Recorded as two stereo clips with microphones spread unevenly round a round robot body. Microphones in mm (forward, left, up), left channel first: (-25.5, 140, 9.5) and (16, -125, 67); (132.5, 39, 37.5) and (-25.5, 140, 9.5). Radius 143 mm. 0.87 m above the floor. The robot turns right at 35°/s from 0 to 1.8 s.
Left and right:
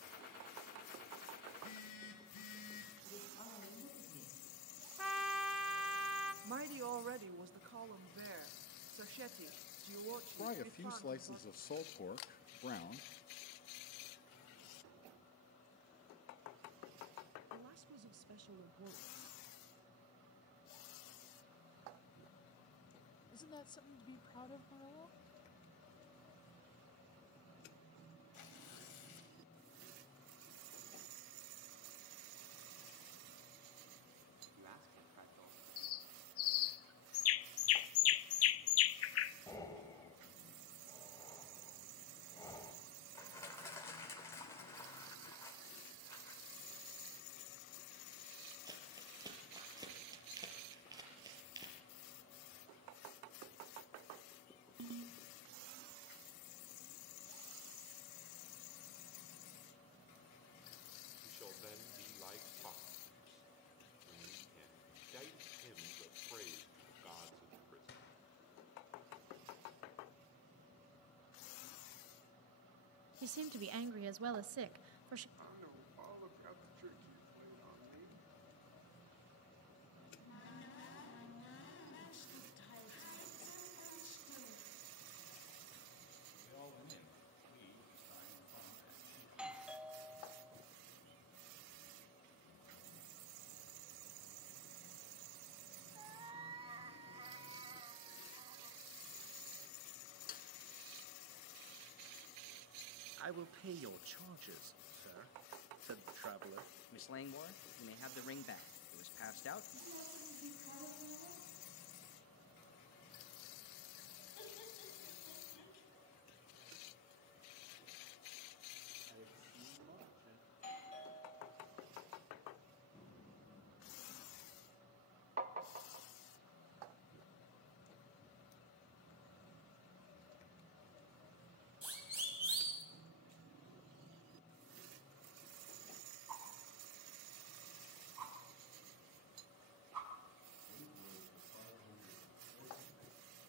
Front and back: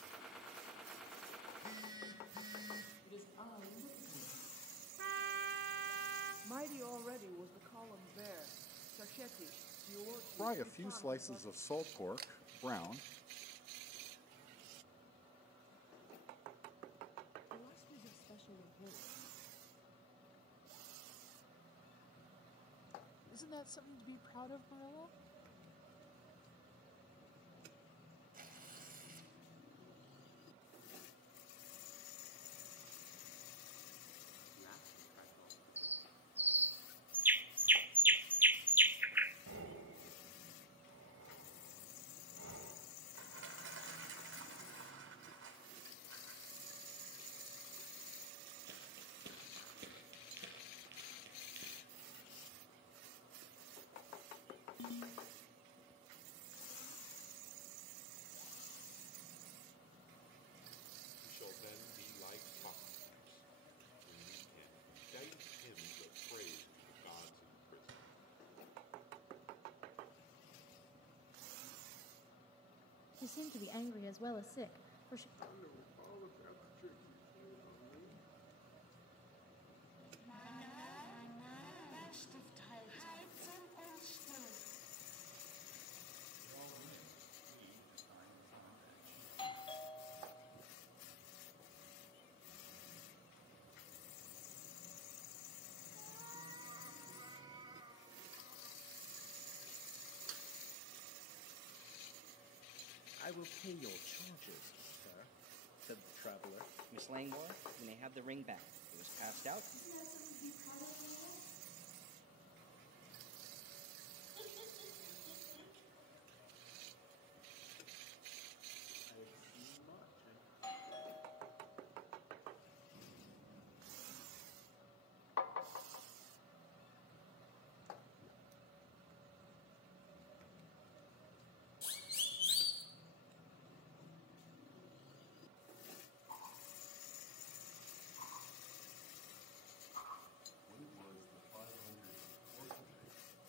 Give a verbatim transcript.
Mighty already was the column there. Fry a few slices of salt pork brown. The last was of special importance. Isn't that something to be proud of, Marilla? Then be like Hawkins when we can indite hymns of praise to the gods in the prison. She seemed to be angry as well as sick, for she... I will pay your charges, sir, said the traveler. Miss Langmore, you may have the ring back. It was passed out.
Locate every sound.
1.5 s a phone buzzing: 65° left, 6 m; by 2.9 s 75° left, 6 m
3.0 s a man speaking: 30° left, 9.5 m
5.0 s a trumpet: 175° right, 1.5 m
6.4 s a woman speaking: 130° right, 1.0 m
10.4 s a man speaking: 50° left, 0.8 m
12.2 s a camera shutter: 105° left, 0.7 m
17.5 s a woman speaking: 90° right, 0.8 m
23.3 s a woman speaking: 40° left, 0.5 m
28.3 s tearing paper: 105° left, 6 m
34.5 s a man speaking: 55° right, 1.9 m
35.8 s a bird: 70° left, 0.8 m
39.5 s breathing: straight behind, 2.5 m
43.1 s crushing: straight behind, 3.5 m
48.6 s crumpling: 155° right, 5 m
54.8 s a ringtone: 40° right, 0.8 m
61.2 s a man speaking: 10° left, 2.5 m
67.9 s a gunshot: 150° left, 3.5 m
73.2 s a woman speaking: 110° right, 0.6 m
75.4 s a man speaking: 90° right, 2.5 m
80.0 s a cupboard door: 50° left, 4 m
86.4 s a man speaking: 155° left, 6 m
89.2 s a doorbell: 25° left, 0.9 m
96.0 s a cat meowing: 135° right, 1.0 m
100.3 s a snare drum: 165° left, 1.8 m
103.2 s a man speaking: 65° right, 0.7 m
106.9 s a man speaking: 110° left, 1.1 m
109.7 s a woman speaking: 20° right, 6.5 m
114.3 s laughter: 85° left, 6.5 m
119.1 s a man speaking: 25° right, 2.5 m
120.5 s a doorbell: 40° left, 6.5 m
123.0 s an explosion: 170° left, 8 m
125.4 s tapping: 20° right, 0.8 m
131.8 s a siren: 5° left, 5 m; by 132.8 s 5° right, 5 m
136.3 s a whoosh: 105° right, 7 m
140.7 s a man speaking: 45° left, 6 m